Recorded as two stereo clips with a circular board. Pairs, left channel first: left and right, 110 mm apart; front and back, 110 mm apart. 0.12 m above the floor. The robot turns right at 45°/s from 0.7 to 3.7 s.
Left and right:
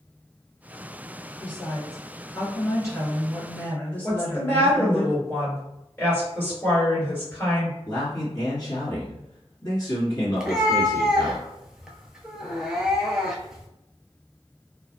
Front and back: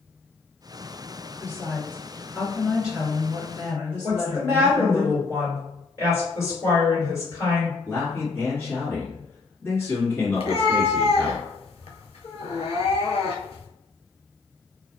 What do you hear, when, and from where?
1.4 s a woman speaking: 40° left, 1.5 m; by 5.0 s 145° left, 1.5 m
4.0 s a woman speaking: 40° left, 1.9 m
7.9 s a man speaking: 55° left, 1.8 m
10.4 s a cat meowing: 5° right, 0.5 m